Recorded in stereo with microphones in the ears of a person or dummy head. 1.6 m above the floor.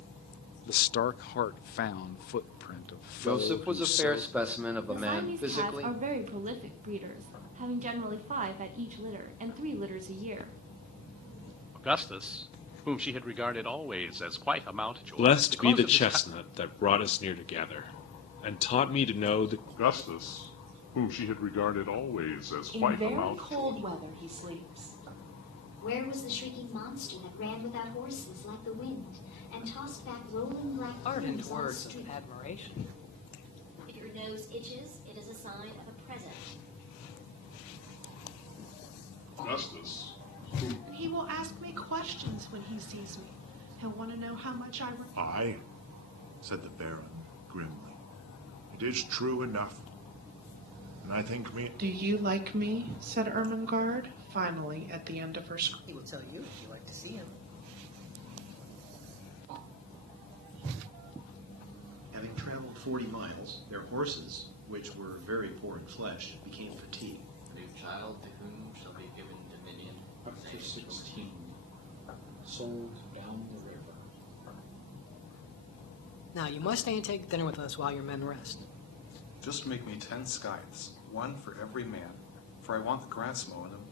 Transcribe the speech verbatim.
The Stark-Hart found footprint of Joseph was a fair specimen of a man physically. Cats are very prolific breeders, having generally five at each litter and three litters a year. Augustus, whom she had regarded always as quite a mountjoy. Blessed be the chestnut that brought us near together, and taught me to know the Augustus, whom she had regarded always as quite a mountjoy. In very cold weather he sleeps. Where was the shrieking monster that ran without horses like the wind, and tossed back rolling black ardent words of admiration? If your nose itches, it is a sign of a present. Augustus. He will ask me questions when he sees me. He'll want to know how much I... Aye, said the Baron grimly. It is true enough. And I think me... Do you like me? Said Ermengarde, finally, at the end of her scream. He will tell you if you like to see him. Having traveled forty miles, their horses, which were very poor in flesh, became fatigued. The new child to whom shall be given dominion. Chapter sixteen. Sold down the river. Now, you must stay and take dinner with us while your men rest. Just make me ten scythes, one for every man, for I want the grass mown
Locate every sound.
0.7 s a man speaking: 45° left (ahead or behind), 0.5 m
3.2 s a man speaking: 5° right (ahead or behind), 1.1 m
4.9 s a woman speaking: 40° right (ahead or behind), 1.3 m
11.8 s a man speaking: 5° right (ahead or behind), 0.6 m
15.2 s a man speaking: 35° left (ahead or behind), 0.7 m
19.7 s a man speaking: 75° left (ahead or behind), 0.9 m
22.7 s a woman speaking: 30° right (ahead or behind), 2.5 m
25.8 s a woman speaking: 60° left (ahead or behind), 6 m
31.1 s a man speaking: 40° left (ahead or behind), 1.4 m
33.9 s a woman speaking: 40° right (ahead or behind), 3 m
39.3 s a man speaking: 15° left (ahead or behind), 5.5 m
40.9 s a woman speaking: 75° right (ahead or behind), 2.0 m
45.2 s a man speaking: 80° right, 1.1 m
51.8 s a woman speaking: 50° right (ahead or behind), 1.7 m
55.9 s a man speaking: 15° right (ahead or behind), 2 m
62.1 s a man speaking: 80° right, 2 m
67.5 s a man speaking: 60° right (ahead or behind), 3 m
70.2 s a man speaking: 35° right (ahead or behind), 2 m
76.3 s a man speaking: 70° left (ahead or behind), 1.1 m
79.4 s a man speaking: 70° left (ahead or behind), 1.9 m